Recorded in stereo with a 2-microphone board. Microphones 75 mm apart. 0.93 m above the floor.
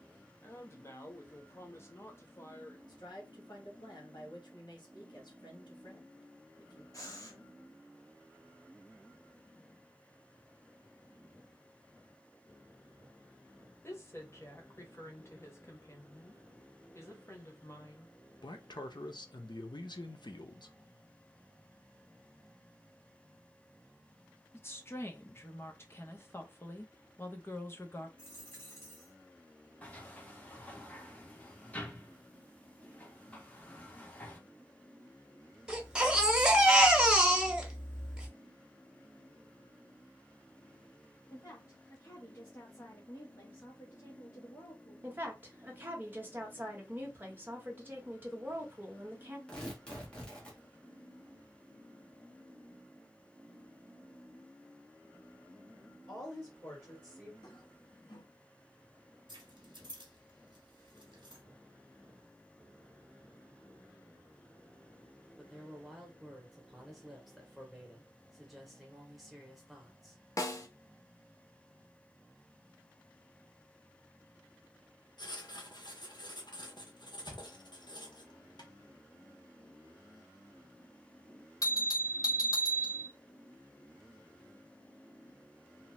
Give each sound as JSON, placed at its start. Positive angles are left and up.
{"t": 0.4, "sound": "a man speaking", "side_deg": 35, "distance_m": 0.7}
{"t": 2.9, "sound": "a man speaking", "side_deg": 65, "distance_m": 1.3}
{"t": 6.9, "sound": "breathing", "side_deg": 50, "distance_m": 1.1}
{"t": 13.8, "sound": "a woman speaking", "side_deg": 35, "distance_m": 0.9}
{"t": 18.4, "sound": "a man speaking", "side_deg": 70, "distance_m": 0.5}
{"t": 24.5, "sound": "a woman speaking", "side_deg": 30, "distance_m": 0.6}
{"t": 28.2, "sound": "a dropped coin", "side_deg": 35, "distance_m": 1.5}
{"t": 29.8, "sound": "a sliding door", "side_deg": 20, "distance_m": 0.7}
{"t": 35.7, "sound": "a baby crying", "side_deg": -10, "distance_m": 0.7}
{"t": 41.3, "sound": "a woman speaking", "side_deg": 35, "distance_m": 0.9}
{"t": 45.0, "sound": "a woman speaking", "side_deg": -25, "distance_m": 1.0}
{"t": 49.5, "sound": "tearing paper", "side_deg": 10, "distance_m": 1.0}
{"t": 56.1, "sound": "a woman speaking", "side_deg": 30, "distance_m": 1.8}
{"t": 57.4, "sound": "a toilet flushing", "side_deg": 75, "distance_m": 1.4}
{"t": 59.3, "sound": "keys jangling", "side_deg": -70, "distance_m": 1.1}
{"t": 65.4, "sound": "a man speaking", "side_deg": 0, "distance_m": 0.9}
{"t": 70.4, "sound": "a snare drum", "side_deg": 45, "distance_m": 0.5}
{"t": 75.2, "sound": "writing", "side_deg": 65, "distance_m": 0.7}
{"t": 77.2, "sound": "a thud", "side_deg": 70, "distance_m": 0.9}
{"t": 81.6, "sound": "a bell", "side_deg": 45, "distance_m": 1.4}